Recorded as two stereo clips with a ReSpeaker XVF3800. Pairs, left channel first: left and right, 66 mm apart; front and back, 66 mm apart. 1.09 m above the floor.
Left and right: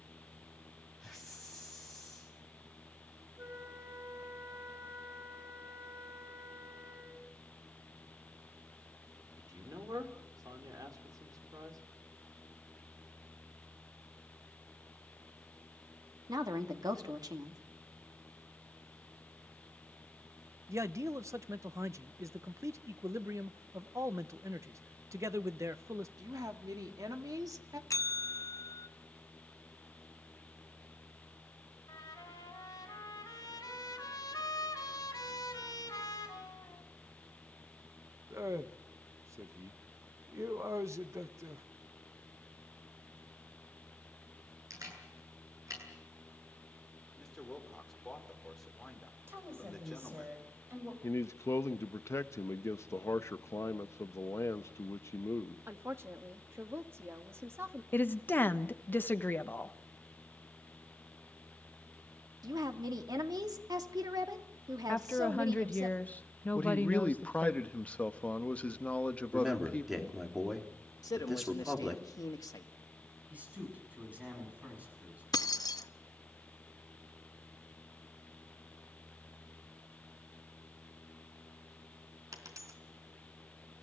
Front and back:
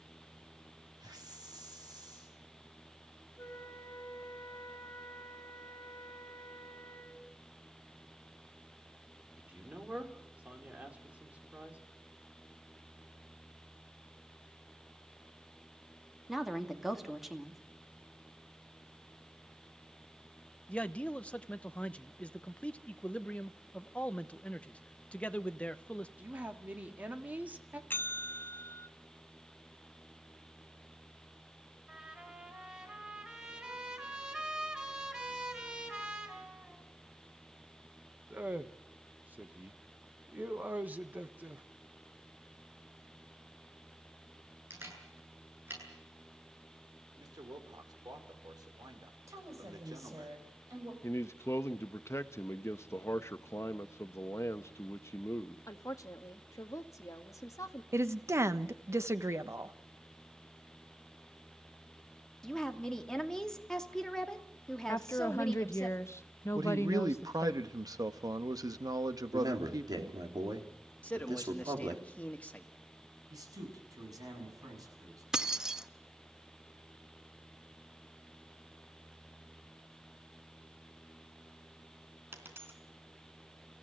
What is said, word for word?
Do you know her? Sonia asked with some surprise. Now there ain't the ghost or a chance. The ideal of such mental hygiene is the complete equilibrium of all mental energies, together with their fullest... Do you have many enemies? Sir, said he, you are the doctor. Mister Wilcox bought the horse at Wyandotte from the gentleman. He needs clothing to protect him against the harsher climates of the lands to which he moved. Unfortunately, Travoltio was himself an... It is damned disagreeable. Do you have many enemies? Asked Peter Rabbit, who has After so a hundred years, nobody What he really knows prided the... himself on was his knowledge of Remember, other people. Dick, my boy, said it this was republic... in a state of keen excitement. He stooped to examine the furnace flues.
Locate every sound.
1.0 s a hiss: 175° left, 8 m
3.4 s a flute: 45° right, 4 m
9.4 s a man speaking: 115° right, 3.5 m
16.3 s a woman speaking: 95° right, 2 m
20.7 s a man speaking: 70° right, 0.9 m
26.2 s a woman speaking: 115° right, 2.0 m
27.9 s a bell: 55° left, 0.6 m
31.9 s a trumpet: 105° left, 5.5 m
38.3 s a man speaking: 120° right, 1.2 m
44.7 s a camera shutter: 125° right, 9 m
47.2 s a man speaking: 175° left, 4 m
49.3 s a woman speaking: 145° right, 7 m
51.0 s a man speaking: 45° left, 1.1 m
55.7 s a woman speaking: 40° right, 1.5 m
57.9 s a woman speaking: 145° left, 1.2 m
62.4 s a woman speaking: 80° right, 2.0 m
64.9 s a woman speaking: 30° left, 1.1 m
66.5 s a man speaking: 160° left, 1.1 m
69.3 s a man speaking: straight behind, 3.5 m
71.0 s a man speaking: 70° left, 1.6 m
73.3 s a man speaking: 160° right, 7.5 m
75.3 s keys jangling: 100° left, 1.0 m
82.3 s a dropped coin: 125° right, 3.5 m